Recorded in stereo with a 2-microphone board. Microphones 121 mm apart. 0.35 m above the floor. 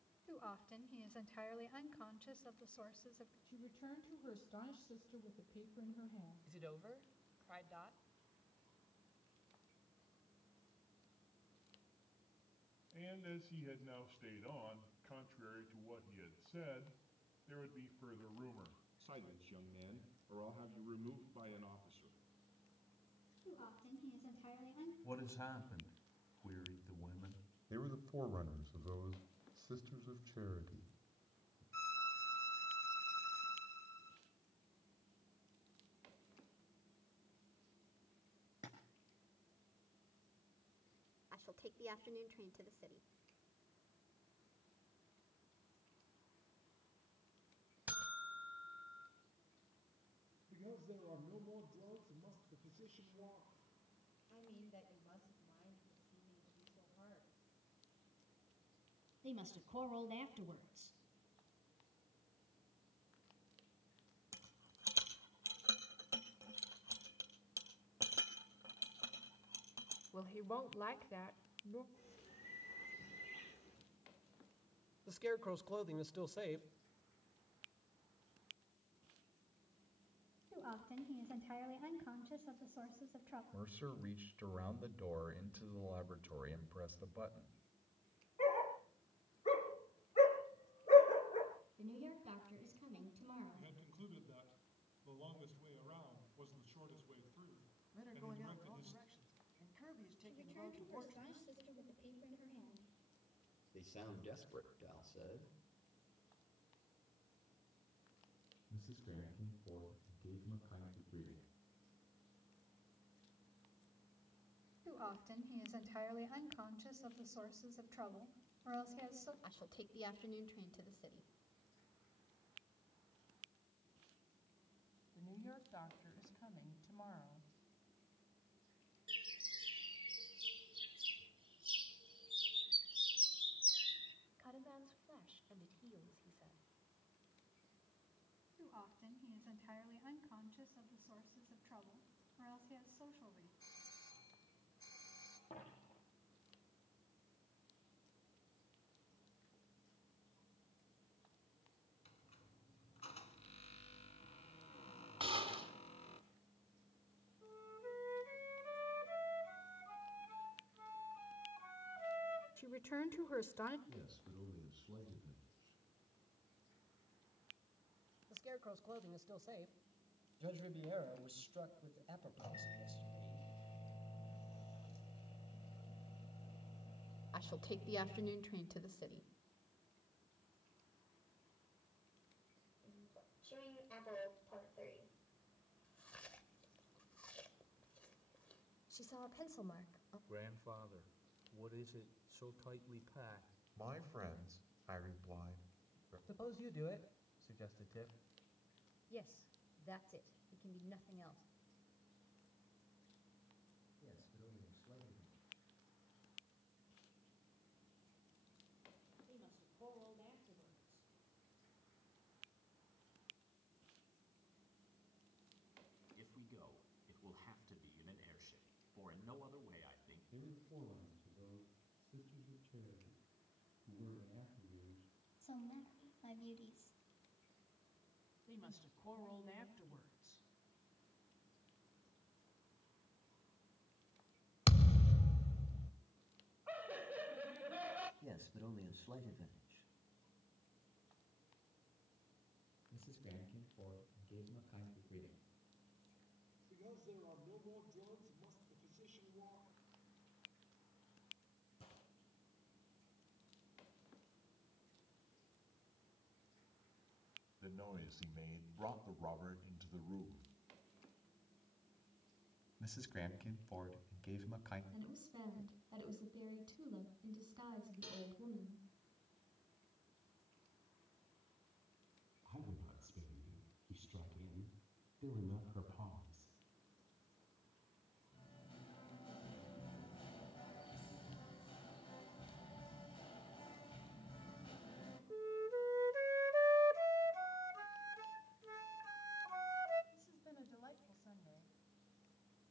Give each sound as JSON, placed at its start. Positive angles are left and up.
{"t": 0.3, "sound": "a woman speaking", "side_deg": 10, "distance_m": 1.2}
{"t": 3.5, "sound": "a woman speaking", "side_deg": 45, "distance_m": 1.7}
{"t": 6.5, "sound": "a woman speaking", "side_deg": -5, "distance_m": 1.2}
{"t": 12.9, "sound": "a man speaking", "side_deg": 0, "distance_m": 1.6}
{"t": 19.0, "sound": "a man speaking", "side_deg": -55, "distance_m": 3.0}
{"t": 23.4, "sound": "a woman speaking", "side_deg": 55, "distance_m": 4.0}
{"t": 25.0, "sound": "a man speaking", "side_deg": 25, "distance_m": 2.5}
{"t": 27.7, "sound": "a man speaking", "side_deg": -35, "distance_m": 1.7}
{"t": 31.7, "sound": "a violin", "side_deg": 25, "distance_m": 1.7}
{"t": 38.6, "sound": "a splash", "side_deg": 75, "distance_m": 3.0}
{"t": 41.3, "sound": "a woman speaking", "side_deg": -20, "distance_m": 0.9}
{"t": 47.9, "sound": "a buzzer", "side_deg": -15, "distance_m": 2.5}
{"t": 50.5, "sound": "a man speaking", "side_deg": -80, "distance_m": 4.0}
{"t": 54.3, "sound": "a woman speaking", "side_deg": 80, "distance_m": 8.0}
{"t": 59.2, "sound": "a woman speaking", "side_deg": -70, "distance_m": 2.5}
{"t": 64.3, "sound": "a rattle", "side_deg": -25, "distance_m": 1.9}
{"t": 70.1, "sound": "a woman speaking", "side_deg": 20, "distance_m": 1.0}
{"t": 71.9, "sound": "a bird", "side_deg": 60, "distance_m": 7.5}
{"t": 75.1, "sound": "a man speaking", "side_deg": 0, "distance_m": 0.9}
{"t": 80.5, "sound": "a woman speaking", "side_deg": -15, "distance_m": 1.8}
{"t": 83.5, "sound": "a man speaking", "side_deg": -15, "distance_m": 1.5}
{"t": 88.4, "sound": "a dog barking", "side_deg": 70, "distance_m": 1.9}
{"t": 91.8, "sound": "a woman speaking", "side_deg": -60, "distance_m": 4.5}
{"t": 93.5, "sound": "a man speaking", "side_deg": -60, "distance_m": 3.5}
{"t": 97.9, "sound": "a man speaking", "side_deg": -5, "distance_m": 3.0}
{"t": 100.2, "sound": "a woman speaking", "side_deg": 80, "distance_m": 8.0}
{"t": 103.7, "sound": "a man speaking", "side_deg": 80, "distance_m": 6.0}
{"t": 108.7, "sound": "a man speaking", "side_deg": 50, "distance_m": 5.0}
{"t": 114.8, "sound": "a woman speaking", "side_deg": -25, "distance_m": 2.0}
{"t": 119.4, "sound": "a woman speaking", "side_deg": 40, "distance_m": 1.7}
{"t": 125.2, "sound": "a woman speaking", "side_deg": 30, "distance_m": 2.5}
{"t": 129.1, "sound": "a bird", "side_deg": -45, "distance_m": 1.4}
{"t": 134.4, "sound": "a woman speaking", "side_deg": -10, "distance_m": 1.9}
{"t": 138.6, "sound": "a woman speaking", "side_deg": -15, "distance_m": 2.5}
{"t": 143.6, "sound": "a doorbell", "side_deg": 35, "distance_m": 7.0}
{"t": 145.5, "sound": "a dropped coin", "side_deg": 85, "distance_m": 7.0}
{"t": 152.1, "sound": "a squeak", "side_deg": 65, "distance_m": 1.8}
{"t": 155.2, "sound": "a gunshot", "side_deg": -50, "distance_m": 3.5}
{"t": 157.4, "sound": "a flute", "side_deg": -20, "distance_m": 2.5}
{"t": 162.6, "sound": "a woman speaking", "side_deg": 20, "distance_m": 0.9}
{"t": 163.9, "sound": "a man speaking", "side_deg": -35, "distance_m": 5.0}
{"t": 168.3, "sound": "a man speaking", "side_deg": -30, "distance_m": 1.2}
{"t": 170.4, "sound": "a man speaking", "side_deg": -50, "distance_m": 2.0}
{"t": 172.4, "sound": "a microwave", "side_deg": 50, "distance_m": 1.4}
{"t": 177.3, "sound": "a woman speaking", "side_deg": 40, "distance_m": 1.4}
{"t": 182.8, "sound": "chewing", "side_deg": 10, "distance_m": 1.2}
{"t": 188.9, "sound": "a woman speaking", "side_deg": 30, "distance_m": 1.4}
{"t": 190.3, "sound": "a man speaking", "side_deg": -25, "distance_m": 1.1}
{"t": 193.8, "sound": "a man speaking", "side_deg": -25, "distance_m": 1.9}
{"t": 196.3, "sound": "a man speaking", "side_deg": 30, "distance_m": 1.2}
{"t": 199.1, "sound": "a woman speaking", "side_deg": 20, "distance_m": 1.1}
{"t": 204.0, "sound": "a man speaking", "side_deg": 20, "distance_m": 6.0}
{"t": 209.3, "sound": "a woman speaking", "side_deg": -15, "distance_m": 9.0}
{"t": 216.2, "sound": "a man speaking", "side_deg": -30, "distance_m": 2.5}
{"t": 220.3, "sound": "a man speaking", "side_deg": -55, "distance_m": 8.5}
{"t": 225.4, "sound": "a woman speaking", "side_deg": 60, "distance_m": 2.5}
{"t": 228.5, "sound": "a woman speaking", "side_deg": 25, "distance_m": 3.0}
{"t": 234.7, "sound": "a thud", "side_deg": 55, "distance_m": 0.7}
{"t": 236.7, "sound": "laughter", "side_deg": -15, "distance_m": 1.1}
{"t": 238.2, "sound": "a man speaking", "side_deg": -20, "distance_m": 2.5}
{"t": 242.9, "sound": "a man speaking", "side_deg": 50, "distance_m": 8.5}
{"t": 246.7, "sound": "a man speaking", "side_deg": -80, "distance_m": 7.0}
{"t": 251.8, "sound": "a gunshot", "side_deg": 55, "distance_m": 5.0}
{"t": 257.6, "sound": "a man speaking", "side_deg": -35, "distance_m": 2.0}
{"t": 262.8, "sound": "a man speaking", "side_deg": 0, "distance_m": 2.5}
{"t": 264.9, "sound": "a woman speaking", "side_deg": -40, "distance_m": 3.5}
{"t": 268.0, "sound": "dishes clattering", "side_deg": -10, "distance_m": 8.0}
{"t": 272.4, "sound": "a woman speaking", "side_deg": -65, "distance_m": 3.0}
{"t": 278.3, "sound": "singing", "side_deg": 50, "distance_m": 2.0}
{"t": 285.3, "sound": "a flute", "side_deg": -25, "distance_m": 0.6}
{"t": 290.1, "sound": "a woman speaking", "side_deg": 30, "distance_m": 2.5}